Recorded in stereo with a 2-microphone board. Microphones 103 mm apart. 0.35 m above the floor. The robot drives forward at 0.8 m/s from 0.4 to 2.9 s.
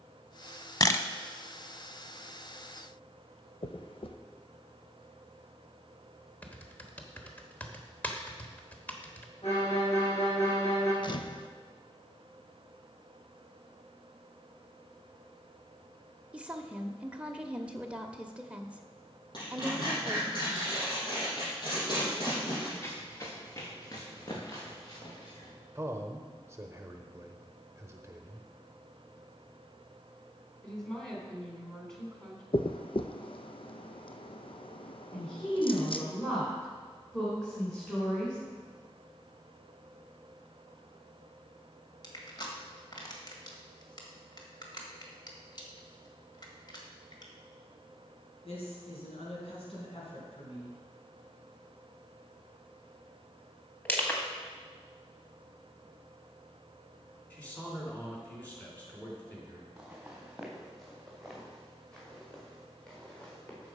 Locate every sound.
0.8 s a camera shutter: 40° left (ahead or behind), 0.5 m; by 1.1 s 30° left (ahead or behind), 0.7 m
3.6 s a dropped coin: 55° left (ahead or behind), 0.6 m
6.4 s typing on a keyboard: 15° left (ahead or behind), 0.9 m
9.4 s a violin: 85° left, 4 m
11.0 s a camera shutter: 50° left (ahead or behind), 0.5 m
16.3 s a woman speaking: 15° right (ahead or behind), 0.8 m
19.3 s tearing paper: 45° left (ahead or behind), 5 m
22.8 s running footsteps: 25° left (ahead or behind), 2 m; by 25.5 s 45° left (ahead or behind), 4 m
25.8 s a man speaking: 30° right (ahead or behind), 0.9 m
30.6 s a woman speaking: 5° left (ahead or behind), 3 m
32.5 s a dropped coin: 60° left (ahead or behind), 0.8 m
35.1 s a woman speaking: 10° left (ahead or behind), 3 m
42.0 s crushing: 45° left (ahead or behind), 1.7 m
48.5 s a woman speaking: 70° left (ahead or behind), 4 m
53.9 s crushing: 15° left (ahead or behind), 1.5 m
57.3 s a man speaking: 15° left (ahead or behind), 3.5 m
59.8 s footsteps: 10° right (ahead or behind), 3 m; by 63.8 s 15° left (ahead or behind), 5.5 m